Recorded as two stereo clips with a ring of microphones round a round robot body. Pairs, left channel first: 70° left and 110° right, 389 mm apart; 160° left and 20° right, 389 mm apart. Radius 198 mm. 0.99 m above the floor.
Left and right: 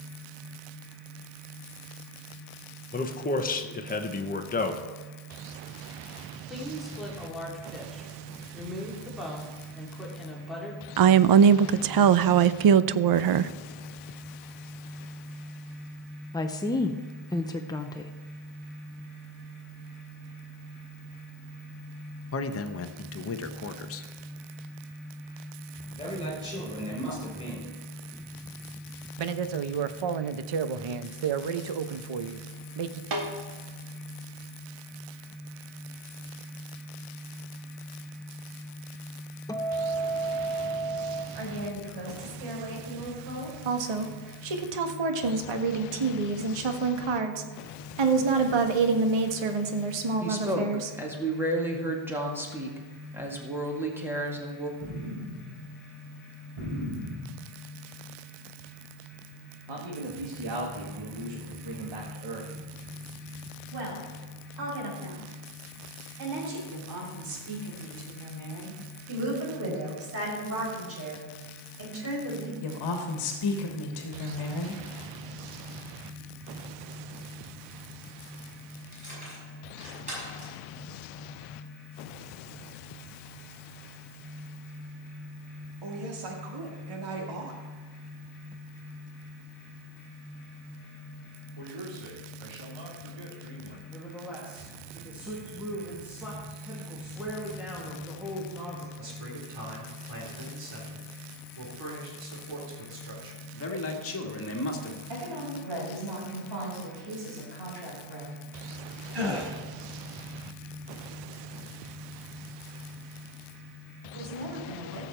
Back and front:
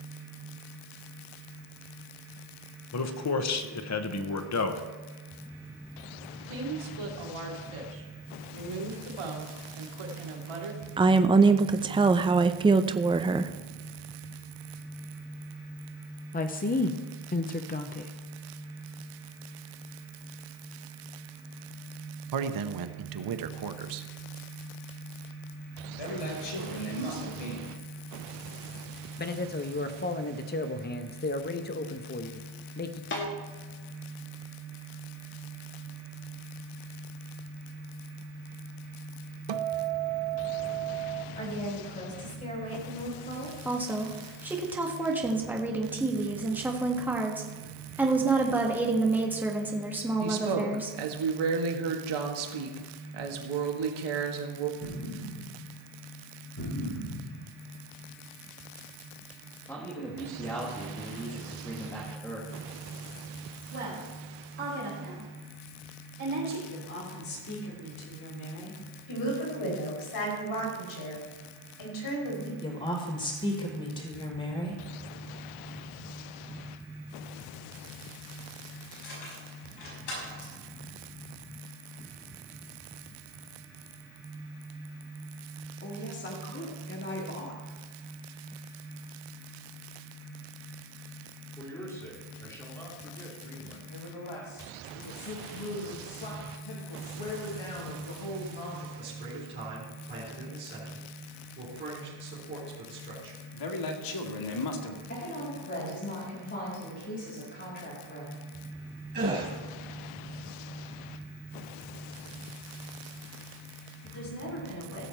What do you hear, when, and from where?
2.9 s a man speaking: 130° left, 1.0 m
6.5 s a woman speaking: 25° right, 2.5 m
11.0 s a woman speaking: 100° right, 0.5 m
16.3 s a woman speaking: 130° left, 0.6 m
22.3 s a man speaking: 15° left, 0.9 m
25.9 s a man speaking: 145° left, 6 m
29.2 s a man speaking: 135° right, 0.8 m
33.1 s a snare drum: 140° right, 1.9 m
39.5 s a guitar: 15° right, 0.6 m
41.4 s a woman speaking: 130° right, 4.5 m
43.6 s a woman speaking: 110° right, 1.5 m
50.2 s a woman speaking: 30° right, 2.0 m
54.8 s an explosion: 155° right, 6.5 m
59.7 s a man speaking: 120° right, 1.9 m
63.7 s a woman speaking: 80° right, 5 m
66.7 s a woman speaking: 145° right, 3.5 m
69.1 s a woman speaking: 165° right, 5 m
72.6 s a woman speaking: 85° left, 1.6 m
78.9 s keys jangling: 175° left, 6 m
85.8 s a woman speaking: 140° right, 1.8 m
91.6 s a man speaking: 120° right, 3.5 m
93.9 s a man speaking: 160° left, 1.9 m
99.0 s a man speaking: 85° right, 4 m
103.5 s a man speaking: 125° left, 1.8 m
105.1 s a woman speaking: 145° right, 5 m
109.1 s a gasp: 85° right, 5.5 m
114.0 s a woman speaking: 160° right, 6.5 m